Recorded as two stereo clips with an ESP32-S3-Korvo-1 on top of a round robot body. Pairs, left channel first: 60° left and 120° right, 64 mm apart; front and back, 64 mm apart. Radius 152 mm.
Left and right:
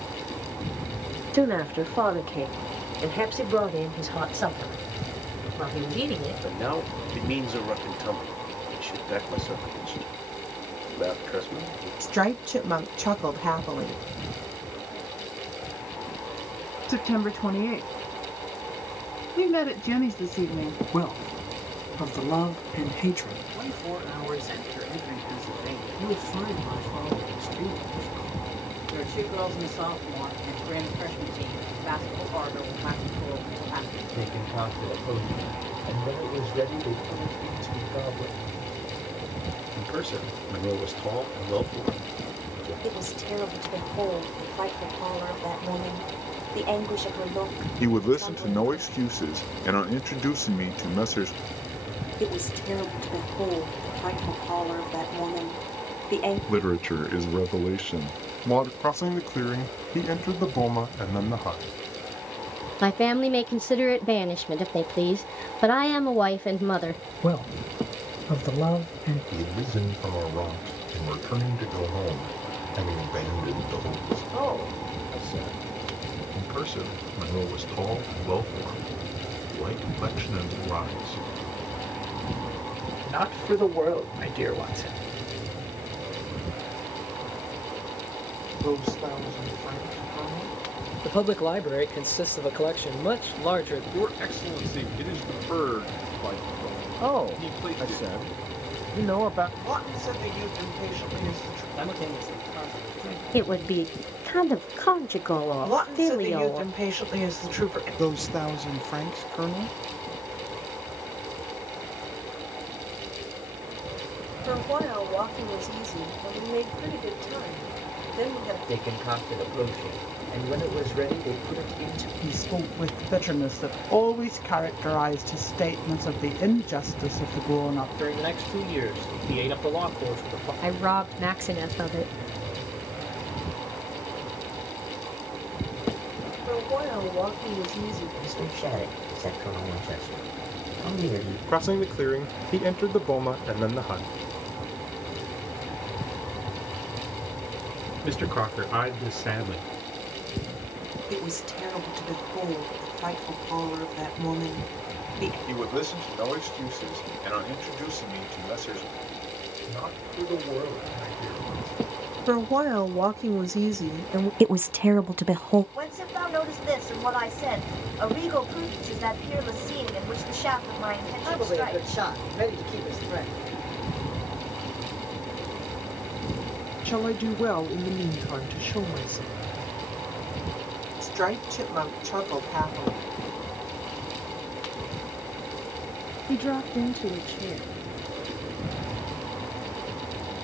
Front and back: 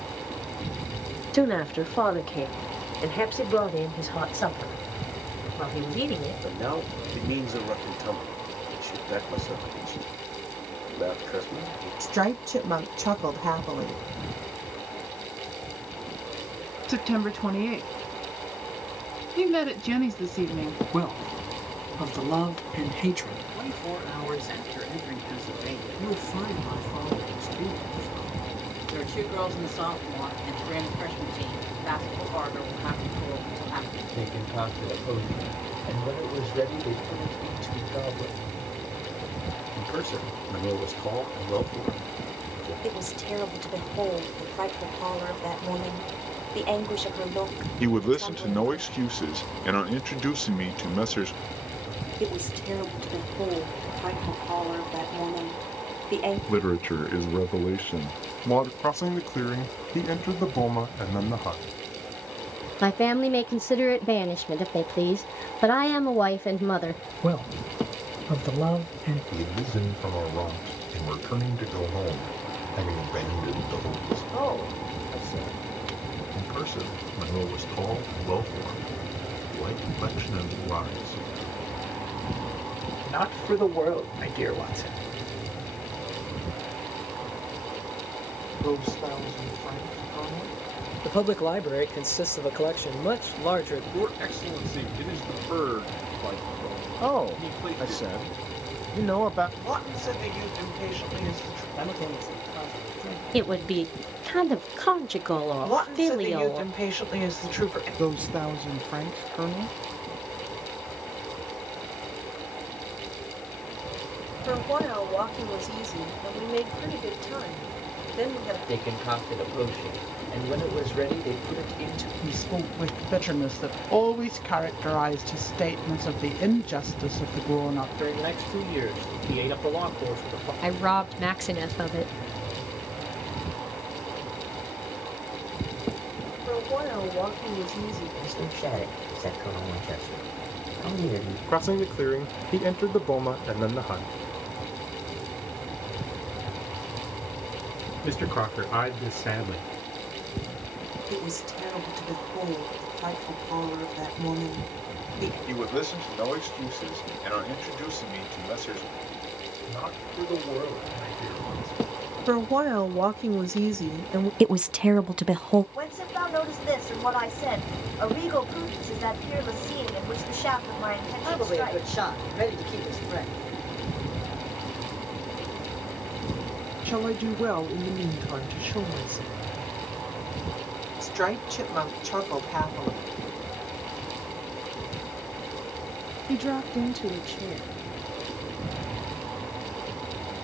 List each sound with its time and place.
1.3 s a woman speaking: 80° right, 1.1 m; by 6.3 s 55° right, 3.5 m
6.4 s a man speaking: 165° left, 1.7 m
12.0 s a woman speaking: 170° left, 1.4 m
16.9 s a woman speaking: 95° left, 1.7 m
20.9 s a man speaking: 100° left, 1.8 m
23.6 s a man speaking: 75° right, 2 m
26.0 s a man speaking: 50° right, 2.5 m
28.9 s a woman speaking: 90° right, 3.5 m
34.1 s a man speaking: 85° right, 3 m
39.8 s a man speaking: 50° right, 2.5 m
42.8 s a woman speaking: 95° right, 2.5 m
47.8 s a man speaking: 75° left, 0.7 m
52.2 s a woman speaking: 115° left, 1.4 m
56.5 s a man speaking: 5° right, 1.1 m
58.8 s a man speaking: 25° left, 0.8 m
62.8 s a woman speaking: 10° left, 0.7 m
67.2 s a man speaking: 90° left, 1.2 m
69.3 s a man speaking: 70° right, 3 m
74.3 s a man speaking: 50° right, 1.1 m
76.3 s a man speaking: 50° right, 2.5 m
83.1 s a man speaking: 60° right, 3 m
88.6 s a man speaking: 70° right, 3.5 m
91.0 s a man speaking: 20° left, 0.8 m
93.9 s a man speaking: 125° left, 1.3 m
97.0 s a man speaking: 95° right, 0.7 m
99.6 s a woman speaking: 85° right, 3 m
101.8 s a man speaking: 50° right, 3.5 m
103.3 s a woman speaking: 95° left, 0.8 m
105.6 s a woman speaking: 70° right, 3.5 m
108.0 s a man speaking: 150° left, 0.8 m
114.5 s a woman speaking: 90° right, 2.5 m
118.7 s a man speaking: 75° right, 3 m
122.2 s a woman speaking: 60° left, 1.1 m
128.0 s a man speaking: 160° right, 1.8 m
130.6 s a woman speaking: 90° right, 0.9 m
136.5 s a woman speaking: 80° right, 3.5 m
138.2 s a man speaking: 65° right, 2.5 m
141.5 s a man speaking: straight ahead, 0.9 m
148.0 s a man speaking: 50° right, 2.5 m
151.1 s a woman speaking: 155° left, 2 m
155.5 s a man speaking: 70° right, 3.5 m
159.7 s a man speaking: 85° right, 3 m
162.3 s a woman speaking: 145° right, 1.1 m
164.4 s a woman speaking: 120° right, 0.6 m
165.7 s a woman speaking: 60° right, 3 m
171.0 s a man speaking: 80° right, 3 m
176.8 s a woman speaking: 120° left, 1.2 m
181.0 s a woman speaking: 85° right, 2 m
186.3 s a woman speaking: 95° left, 0.9 m